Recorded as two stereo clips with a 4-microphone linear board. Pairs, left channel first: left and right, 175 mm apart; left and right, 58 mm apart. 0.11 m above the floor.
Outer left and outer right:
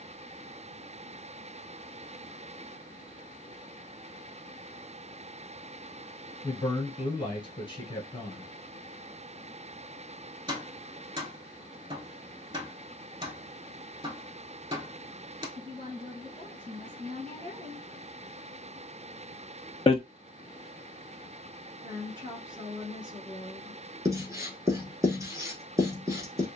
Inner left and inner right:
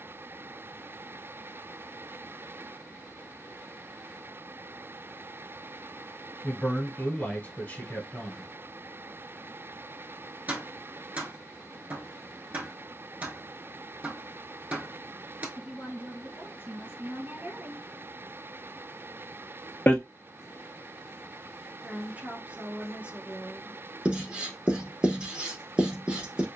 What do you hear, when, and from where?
6.4 s a man speaking: 30° left (ahead or behind), 1.5 m
10.5 s tapping: 25° right (ahead or behind), 0.7 m
15.6 s a woman speaking: 30° right (ahead or behind), 2 m
19.9 s hammering: 35° left (ahead or behind), 0.5 m
21.8 s a woman speaking: 25° right (ahead or behind), 1.2 m
24.1 s writing: 20° right (ahead or behind), 1.1 m